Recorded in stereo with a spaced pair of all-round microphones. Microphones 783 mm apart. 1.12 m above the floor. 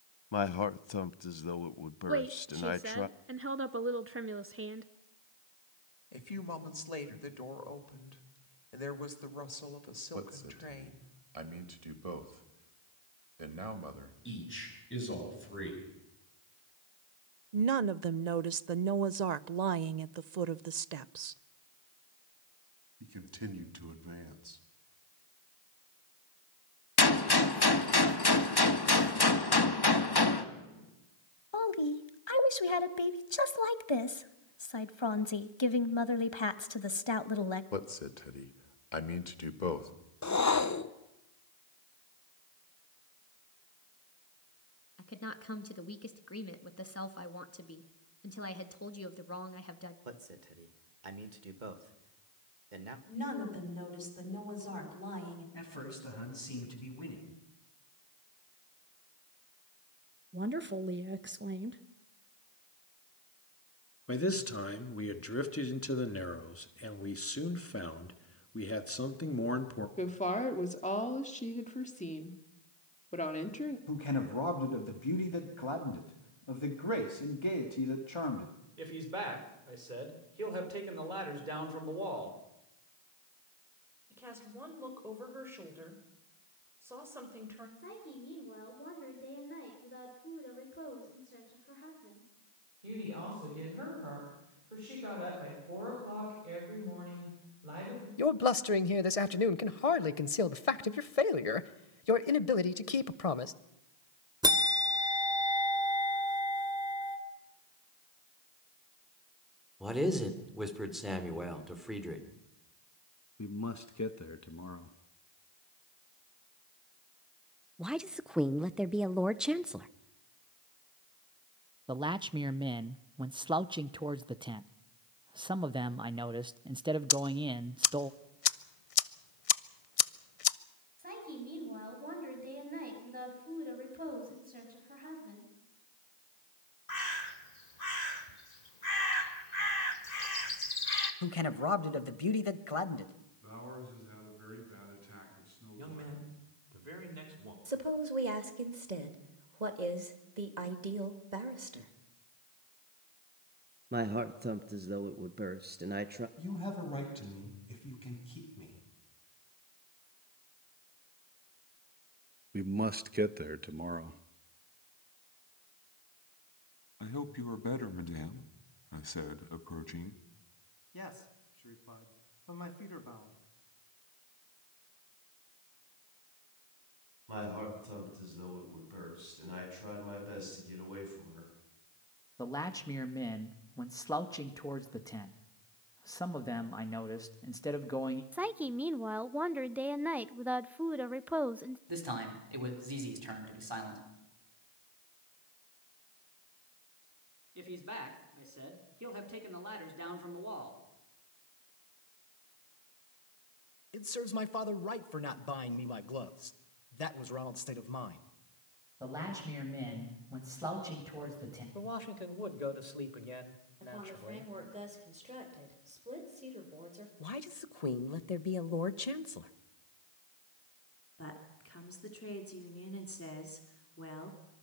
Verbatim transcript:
My heart thumped as though it would burst. Wait, and she I said, and held up a little tremulous hand. A few moments later, the door opened, and there was the rustle of a silken train. I mean to do both. And now, Mother. Each is all three. None of them noticed the Noah's Ark lying at the foot of the steps. He continued to advance. Ollie, I wish we had a baby just like this, sighed Phronsie, giving motherly pats to the stout little leg. But, said Teddy, I mean to do both. I could not come to the weakest agreement with the self I want to be, until I had told you of the wrong I have done. But, said Teddy, I mean to do both. And now? None of them noticed the Noah's Ark lying. At first, the Huns seemed to be winning. Wonderful, Leah exclaimed. By this time, we had drifted into the Narrows, and we soon found we had something more important. So far, it was all as she had foreseen. But on entering, who can have robbed it of the beauty that gladdened it, of the grace and gaiety that charmed it? If he's back, I said, he'll have taken the ladders down from the wall. I cast one look over her shoulder, saw something turn. Psyche, meanwhile, wandered day and night without food or repose in search of her husband. Beauty also did her part, for she got up at four o'clock every morning, lighted. Your blustering here this afternoon can hardly conceal the fact of your failure. Your inability to keep a promise. What is it? Whispered Samuel to Friedrich. We must get there tomorrow. Why does the Queen let there be a Lord Chancellor? The Latchmere men went slouching towards the tent. Some of them, I noticed, instead of going in, stole... Who can have robbed it of the beauty that gladdened it? Bowers has had a very bad attack of snow. Young man, the very next one. Suppose we ask instead, what is the ideal barrister? My heart thumped as though it would burst, and I tried. You have a right to me if you can keep me. We must get there tomorrow. I hope you are better, madame, I said, approaching. Yes, she replied, but my feet are bound. My heart thumped as though it would burst, and I tried my best to get away from her. The Latchmere men went slouching towards the tent. Some of them, I noticed, instead of going... Psyche, meanwhile, wandered day and night without food or repose, and... This time, it was Zizi's turn to be silent. If he's back, I said, he'll have taken the ladders down from the wall. It serves my father right for not buying me my gloves. That was Ronald's state of mind. The Latchmere men went slouching towards the tent. The Washington would go to sleep again, naturally. Upon a framework thus constructed, split cedar boards are... Why does the Queen let there be a Lord Chancellor? But comes the Trades Union and says, well,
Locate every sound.
0.3 s a man speaking: 40° left (ahead or behind), 0.5 m
2.1 s a woman speaking: 20° right (ahead or behind), 0.6 m
6.1 s a woman speaking: 50° left (ahead or behind), 2 m
10.1 s a man speaking: 50° right (ahead or behind), 1.9 m
14.2 s a man speaking: 15° left (ahead or behind), 7.5 m
17.5 s a woman speaking: 60° right (ahead or behind), 0.7 m
23.0 s a man speaking: 30° right (ahead or behind), 1.9 m
27.0 s a gunshot: 30° left (ahead or behind), 1.1 m
31.5 s a woman speaking: 35° left (ahead or behind), 1.1 m
37.7 s a man speaking: 70° left (ahead or behind), 1.7 m
40.2 s a whoosh: 25° left (ahead or behind), 0.5 m
45.0 s a woman speaking: 20° left (ahead or behind), 1.7 m
50.0 s a man speaking: 70° right (ahead or behind), 2 m
53.1 s a woman speaking: 70° left (ahead or behind), 6 m
55.5 s a man speaking: 30° left (ahead or behind), 8.5 m
60.3 s a woman speaking: 15° right (ahead or behind), 1.0 m
64.1 s a man speaking: 15° left (ahead or behind), 1.6 m
70.0 s a woman speaking: 10° left (ahead or behind), 1.9 m
73.9 s a man speaking: 35° left (ahead or behind), 1.9 m
78.8 s a man speaking: 80° right, 4.5 m
84.1 s a woman speaking: 5° right (ahead or behind), 5.5 m
87.8 s a woman speaking: 15° left (ahead or behind), 3.5 m
92.8 s a woman speaking: 85° right, 6.5 m
98.2 s a man speaking: 50° left (ahead or behind), 1.0 m
104.4 s a bell: 5° right (ahead or behind), 2.5 m
109.8 s a man speaking: centre (ahead or behind), 3 m
113.4 s a man speaking: 25° left (ahead or behind), 0.8 m
117.8 s a woman speaking: centre (ahead or behind), 0.6 m
121.9 s a man speaking: 5° right (ahead or behind), 0.6 m
127.1 s ticking: 50° left (ahead or behind), 0.6 m
131.0 s a woman speaking: 10° right (ahead or behind), 7 m
136.9 s a bird: 55° left (ahead or behind), 1.8 m
141.2 s a man speaking: 40° left (ahead or behind), 1.4 m
143.4 s a man speaking: 20° right (ahead or behind), 7.5 m
145.8 s a man speaking: 60° right (ahead or behind), 3.5 m
147.7 s a woman speaking: 60° right (ahead or behind), 2.5 m
153.9 s a man speaking: 15° right (ahead or behind), 0.8 m
156.4 s a man speaking: 5° left (ahead or behind), 8.5 m
162.5 s a man speaking: 15° right (ahead or behind), 0.7 m
167.0 s a man speaking: 30° left (ahead or behind), 1.2 m
170.9 s a man speaking: 25° left (ahead or behind), 2 m
177.3 s a man speaking: 70° right (ahead or behind), 8.5 m
182.4 s a man speaking: 5° left (ahead or behind), 1.9 m
188.3 s a woman speaking: centre (ahead or behind), 0.6 m
191.9 s a man speaking: 30° right (ahead or behind), 4 m
197.6 s a man speaking: 20° right (ahead or behind), 4 m
203.9 s a man speaking: 50° left (ahead or behind), 1.3 m
209.0 s a man speaking: 5° right (ahead or behind), 8 m
211.8 s a man speaking: 55° left (ahead or behind), 2.5 m
213.8 s a woman speaking: 10° right (ahead or behind), 5 m
217.2 s a woman speaking: 50° left (ahead or behind), 1.1 m
221.2 s a woman speaking: 15° left (ahead or behind), 3 m